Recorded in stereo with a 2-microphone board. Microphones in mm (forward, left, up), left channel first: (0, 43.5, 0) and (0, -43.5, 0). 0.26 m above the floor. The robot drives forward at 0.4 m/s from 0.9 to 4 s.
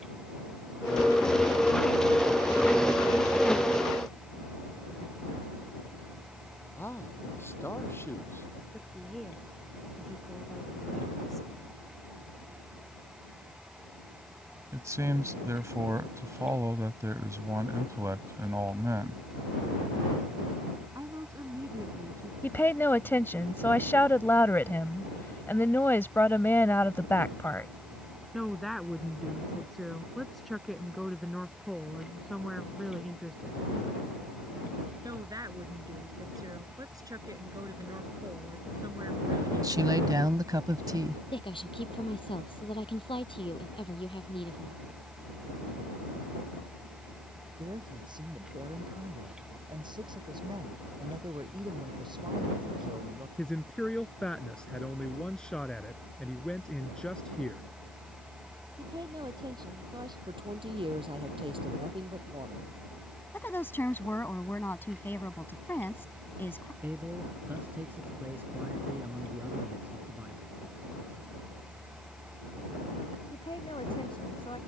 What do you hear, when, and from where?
6.8 s a man speaking: 30° left (ahead or behind)
8.7 s a woman speaking: 5° left (ahead or behind)
14.7 s a man speaking: 35° right (ahead or behind)
20.9 s a woman speaking: 40° right (ahead or behind)
22.4 s a woman speaking: 25° left (ahead or behind)
28.3 s a woman speaking: centre (ahead or behind)
35.0 s a woman speaking: 45° right (ahead or behind)
39.6 s a woman speaking: 45° right (ahead or behind)
41.3 s a woman speaking: 75° left (ahead or behind)
47.6 s a man speaking: 60° right (ahead or behind)
53.4 s a man speaking: 10° left (ahead or behind)
58.8 s a woman speaking: 55° right (ahead or behind)
60.3 s a woman speaking: 80° right
63.3 s a woman speaking: 25° left (ahead or behind)
66.8 s a man speaking: 25° right (ahead or behind)
73.3 s a woman speaking: 75° left (ahead or behind)